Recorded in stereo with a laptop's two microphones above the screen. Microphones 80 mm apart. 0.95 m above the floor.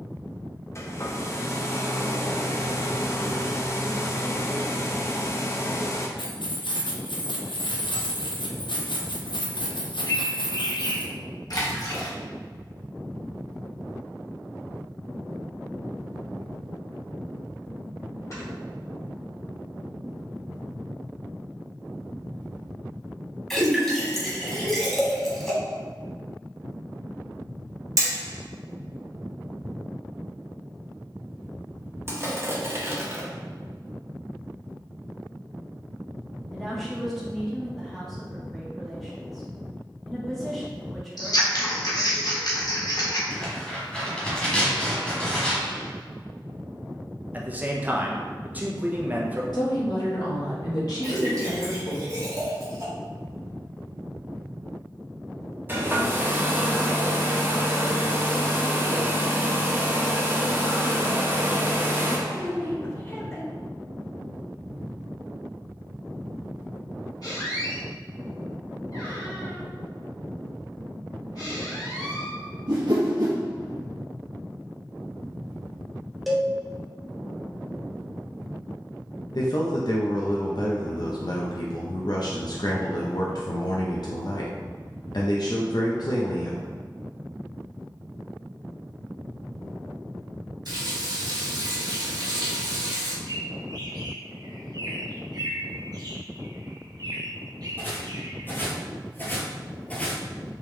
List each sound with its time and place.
0.8 s a hair dryer: 35° left (ahead or behind), 0.6 m
6.2 s keys jangling: 80° left, 0.5 m
10.1 s a bird: 60° left (ahead or behind), 0.9 m
11.5 s a splash: 55° left (ahead or behind), 1.8 m
18.3 s snoring: 40° left (ahead or behind), 1.2 m
23.5 s a splash: 5° left (ahead or behind), 0.9 m
28.0 s hammering: 50° right (ahead or behind), 1.0 m
32.1 s crushing: 35° right (ahead or behind), 1.2 m
36.5 s a woman speaking: centre (ahead or behind), 1.3 m
41.2 s scissors: 55° left (ahead or behind), 0.8 m
43.3 s tearing paper: 10° left (ahead or behind), 1.3 m
47.3 s a man speaking: 20° right (ahead or behind), 0.8 m
49.5 s a woman speaking: 60° left (ahead or behind), 1.3 m
51.0 s a splash: 45° right (ahead or behind), 1.2 m
55.7 s a hair dryer: 25° right (ahead or behind), 0.6 m
62.3 s a woman speaking: 35° left (ahead or behind), 2.0 m
67.2 s a squeak: 55° left (ahead or behind), 1.3 m
72.7 s a whoosh: 60° right (ahead or behind), 1.3 m
76.3 s a cowbell: centre (ahead or behind), 0.5 m
79.3 s a man speaking: 60° left (ahead or behind), 0.5 m
90.7 s a running tap: 60° right (ahead or behind), 1.4 m
93.3 s a bird: 55° right (ahead or behind), 0.8 m
97.8 s footsteps: 25° left (ahead or behind), 1.4 m; by 100.2 s 15° left (ahead or behind), 1.1 m